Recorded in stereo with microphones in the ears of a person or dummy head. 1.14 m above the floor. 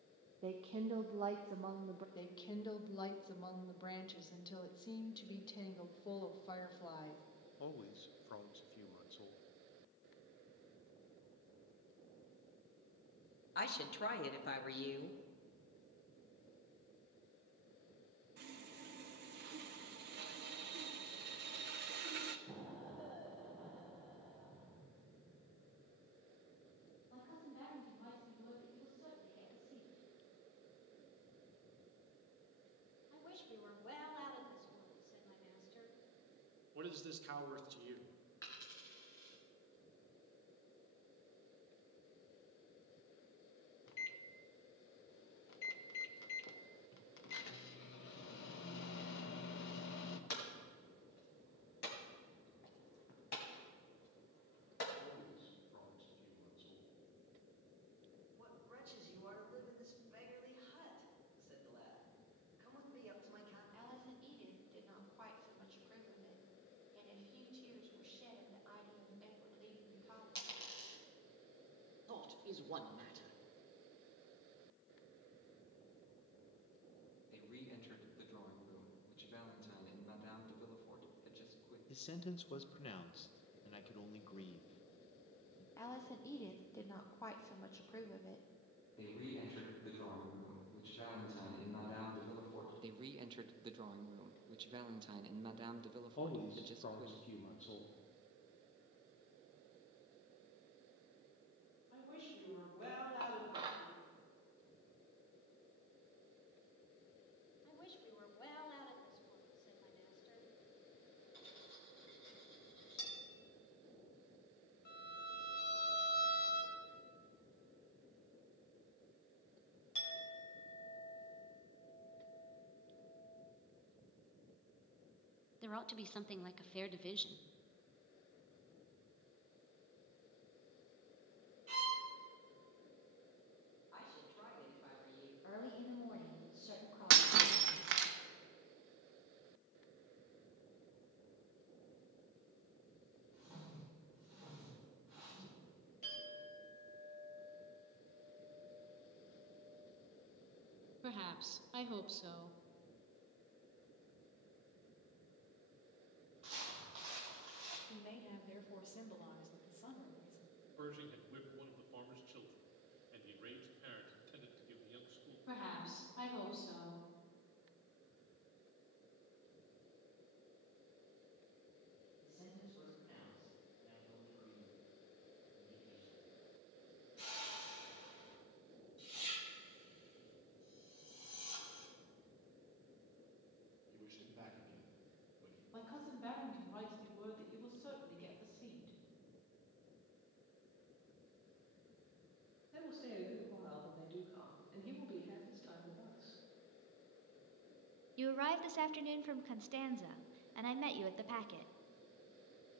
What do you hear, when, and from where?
0.4 s a woman speaking: 30° right (ahead or behind), 0.5 m
2.1 s a woman speaking: 25° left (ahead or behind), 0.9 m
7.6 s a man speaking: 65° left (ahead or behind), 0.5 m
13.6 s a woman speaking: 45° left (ahead or behind), 0.9 m
18.4 s sawing: 50° right (ahead or behind), 0.5 m
22.5 s an explosion: centre (ahead or behind), 1.1 m
27.1 s a woman speaking: 40° left (ahead or behind), 5.5 m
33.1 s a woman speaking: 70° left (ahead or behind), 3 m
36.8 s a man speaking: 55° right (ahead or behind), 0.9 m
38.4 s a dropped coin: 15° left (ahead or behind), 1.8 m
43.9 s a microwave: 65° left (ahead or behind), 0.7 m
50.3 s hammering: 55° left (ahead or behind), 1.9 m
55.0 s a man speaking: 60° left (ahead or behind), 2 m
58.4 s a man speaking: 10° right (ahead or behind), 4 m
63.7 s a woman speaking: 5° right (ahead or behind), 3.5 m
70.3 s a dropped coin: 25° left (ahead or behind), 1.3 m
72.1 s a man speaking: 45° right (ahead or behind), 0.9 m
77.3 s a man speaking: 60° left (ahead or behind), 1.8 m
81.9 s a man speaking: 30° left (ahead or behind), 0.6 m
85.8 s a woman speaking: 15° left (ahead or behind), 0.6 m
89.0 s a man speaking: 30° left (ahead or behind), 2.5 m
92.8 s a man speaking: 20° right (ahead or behind), 0.6 m
96.2 s a man speaking: 35° left (ahead or behind), 0.9 m
101.9 s a woman speaking: 45° left (ahead or behind), 4.5 m
103.2 s dishes clattering: 25° right (ahead or behind), 1.0 m
107.6 s a woman speaking: 25° left (ahead or behind), 2 m
111.3 s cutlery clinking: 70° left (ahead or behind), 2.5 m
114.8 s a violin: 50° left (ahead or behind), 1.7 m
120.0 s a clink: 70° left (ahead or behind), 1.4 m
125.6 s a woman speaking: 5° left (ahead or behind), 0.5 m
131.7 s a violin: 40° right (ahead or behind), 3 m
133.9 s a woman speaking: 15° left (ahead or behind), 2 m
135.4 s a woman speaking: 65° left (ahead or behind), 1.7 m
137.1 s breaking glass: 65° right (ahead or behind), 0.8 m
143.3 s a whoosh: centre (ahead or behind), 5 m
146.0 s a clink: 50° left (ahead or behind), 3.5 m
151.0 s a woman speaking: 30° right (ahead or behind), 0.6 m
156.4 s footsteps: 35° right (ahead or behind), 2.5 m; by 157.8 s 40° right (ahead or behind), 3.5 m
157.9 s a woman speaking: 40° left (ahead or behind), 1.6 m
160.8 s a man speaking: 55° right (ahead or behind), 1.6 m
165.5 s a woman speaking: 75° left (ahead or behind), 2 m
172.2 s a man speaking: 30° left (ahead or behind), 5.5 m
177.2 s a whoosh: 35° left (ahead or behind), 2.5 m
183.9 s a man speaking: 20° right (ahead or behind), 3 m
185.7 s a woman speaking: 10° left (ahead or behind), 2.5 m
192.7 s a woman speaking: centre (ahead or behind), 5 m
198.2 s a woman speaking: 70° right (ahead or behind), 0.6 m